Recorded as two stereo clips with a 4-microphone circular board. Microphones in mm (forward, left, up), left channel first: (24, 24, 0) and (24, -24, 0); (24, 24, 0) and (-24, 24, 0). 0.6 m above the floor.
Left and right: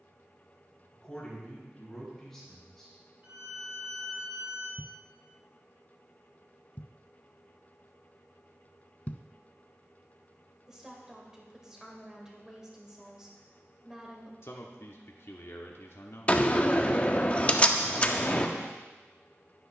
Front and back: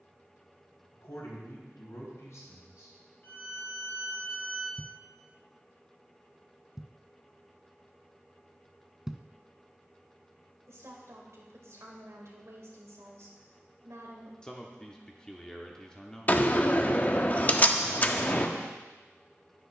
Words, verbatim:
Accordingly, he wrote these things. The staff doctor puts his arm around her waist and says, Madam... Some of these peculiarities are known.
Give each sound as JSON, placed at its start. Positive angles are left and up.
{"t": 0.9, "sound": "a man speaking", "azimuth_deg": 15, "distance_m": 3.5}
{"t": 3.2, "sound": "a violin", "azimuth_deg": -45, "distance_m": 5.5}
{"t": 4.8, "sound": "a thud", "azimuth_deg": 100, "distance_m": 0.6}
{"t": 10.7, "sound": "a woman speaking", "azimuth_deg": -170, "distance_m": 2.0}
{"t": 14.4, "sound": "a man speaking", "azimuth_deg": 75, "distance_m": 0.9}
{"t": 16.3, "sound": "a door slam", "azimuth_deg": 40, "distance_m": 0.7}